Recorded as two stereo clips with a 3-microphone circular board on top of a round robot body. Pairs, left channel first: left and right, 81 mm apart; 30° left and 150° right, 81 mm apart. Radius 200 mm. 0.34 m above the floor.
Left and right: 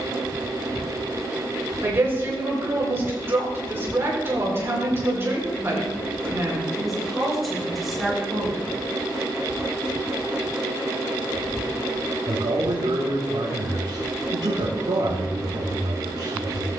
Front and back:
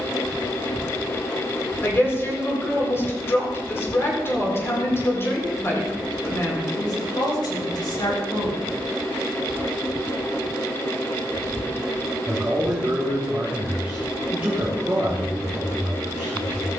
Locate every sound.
1.8 s a woman speaking: 30° right, 5.5 m
6.7 s a woman speaking: straight ahead, 6 m
12.3 s a man speaking: 80° right, 3 m